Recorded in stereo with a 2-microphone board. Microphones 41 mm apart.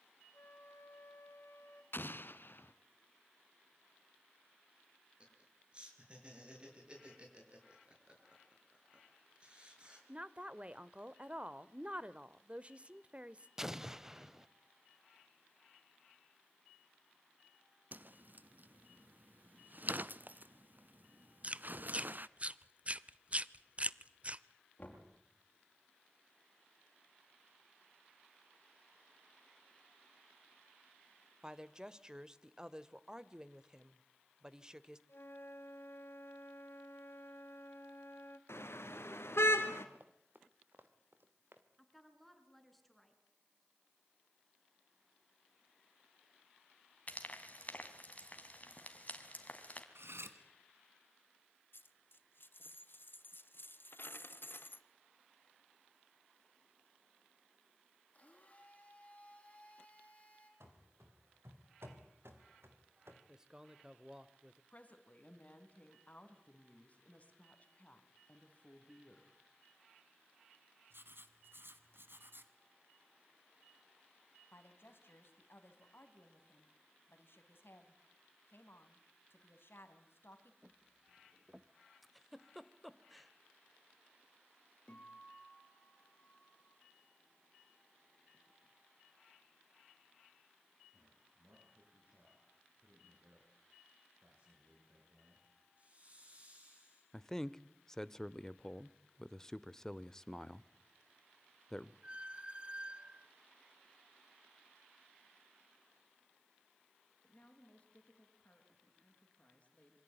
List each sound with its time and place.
0.3 s a flute: 80° left, 3 m
1.9 s an explosion: 55° left (ahead or behind), 1.0 m
5.2 s laughter: 25° right (ahead or behind), 6 m
10.1 s a woman speaking: 30° right (ahead or behind), 0.9 m
13.6 s an explosion: 10° right (ahead or behind), 0.7 m
17.9 s a whoosh: 45° right (ahead or behind), 0.7 m
21.4 s chewing: 35° right (ahead or behind), 0.6 m
24.8 s knocking: 40° left (ahead or behind), 5.5 m
31.4 s a woman speaking: 15° right (ahead or behind), 1.1 m
35.1 s a flute: 70° left (ahead or behind), 1.5 m
38.5 s a car horn: 85° left, 2.5 m
40.0 s running footsteps: 45° right (ahead or behind), 2 m; by 41.7 s 60° right (ahead or behind), 3 m
41.8 s a woman speaking: 5° left (ahead or behind), 3.5 m
47.1 s frying: 35° left (ahead or behind), 3 m
50.0 s cutlery clinking: 75° right (ahead or behind), 1.9 m
51.7 s a dropped coin: 60° left (ahead or behind), 0.9 m
58.1 s a blender: 30° left (ahead or behind), 5.5 m
60.6 s running footsteps: 80° right, 5.5 m; by 63.2 s 75° right (ahead or behind), 4 m
63.3 s a man speaking: 15° right (ahead or behind), 1.0 m
64.7 s a woman speaking: 35° left (ahead or behind), 3.5 m
70.9 s writing: 60° right (ahead or behind), 1.6 m
74.5 s a woman speaking: 60° left (ahead or behind), 2.5 m
80.6 s footsteps: 10° right (ahead or behind), 2 m; by 81.7 s 15° right (ahead or behind), 1.6 m
82.0 s a giggle: centre (ahead or behind), 1.1 m
84.9 s a guitar: 25° left (ahead or behind), 5 m
90.9 s a man speaking: 60° right (ahead or behind), 7.5 m
95.8 s a hiss: 30° right (ahead or behind), 8 m
97.1 s a man speaking: 10° left (ahead or behind), 0.8 m
102.0 s a squeak: 30° right (ahead or behind), 0.6 m
107.2 s a woman speaking: 30° left (ahead or behind), 6 m